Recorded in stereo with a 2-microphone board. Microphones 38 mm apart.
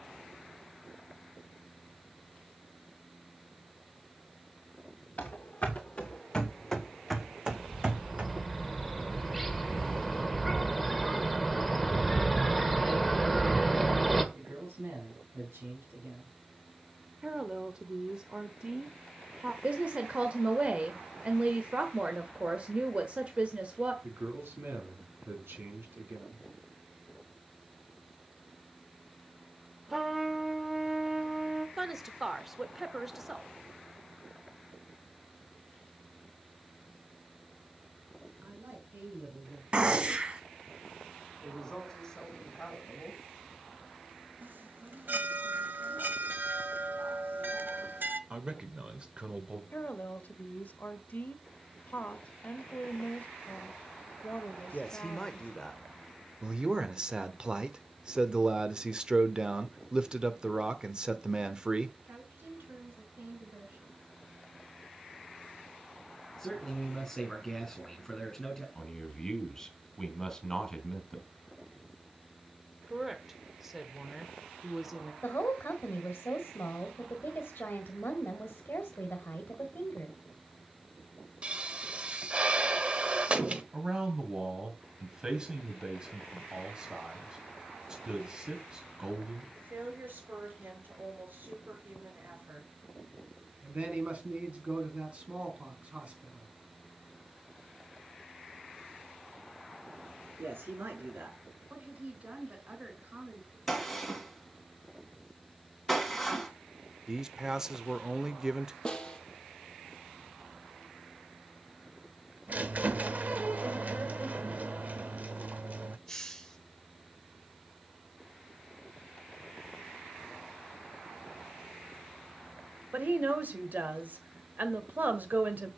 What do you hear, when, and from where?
5.2 s running footsteps: 40° left (ahead or behind), 2.5 m; by 8.4 s 40° right (ahead or behind), 1.8 m
7.5 s a bird: centre (ahead or behind), 1.3 m
14.3 s a man speaking: 70° right (ahead or behind), 3.5 m
17.2 s a woman speaking: 20° right (ahead or behind), 0.9 m
19.6 s a woman speaking: 35° right (ahead or behind), 1.1 m
24.0 s a man speaking: 70° right (ahead or behind), 4.5 m
29.9 s a trumpet: centre (ahead or behind), 0.8 m
31.8 s a woman speaking: 10° right (ahead or behind), 0.8 m
38.4 s a man speaking: 70° right (ahead or behind), 4.5 m
39.7 s a gunshot: 30° right (ahead or behind), 1.4 m
41.4 s a woman speaking: 15° left (ahead or behind), 3 m
44.4 s a chime: 55° right (ahead or behind), 0.9 m
48.3 s a man speaking: 25° right (ahead or behind), 1.7 m
49.7 s a woman speaking: 45° left (ahead or behind), 1.2 m
54.7 s a man speaking: 15° left (ahead or behind), 1.0 m
56.4 s a man speaking: 20° right (ahead or behind), 0.9 m
62.0 s a woman speaking: 60° right (ahead or behind), 5.5 m
66.4 s a man speaking: 10° left (ahead or behind), 3.5 m
68.8 s a man speaking: 10° left (ahead or behind), 3 m
72.9 s a woman speaking: 5° right (ahead or behind), 1.3 m
75.2 s a woman speaking: 55° left (ahead or behind), 1.6 m
81.4 s a pop: 30° right (ahead or behind), 1.2 m
83.7 s a man speaking: 20° right (ahead or behind), 2.5 m
89.5 s a woman speaking: 55° right (ahead or behind), 6 m
93.6 s a man speaking: 30° right (ahead or behind), 3.5 m
100.4 s a man speaking: 65° right (ahead or behind), 5 m
101.7 s a woman speaking: 40° right (ahead or behind), 4 m
103.7 s a gunshot: centre (ahead or behind), 2.5 m
107.1 s a man speaking: 15° right (ahead or behind), 0.8 m
108.8 s a snare drum: 20° left (ahead or behind), 1.8 m
112.5 s a squeak: 45° right (ahead or behind), 0.9 m
116.1 s a hiss: 15° left (ahead or behind), 1.6 m
122.9 s a woman speaking: 50° right (ahead or behind), 1.5 m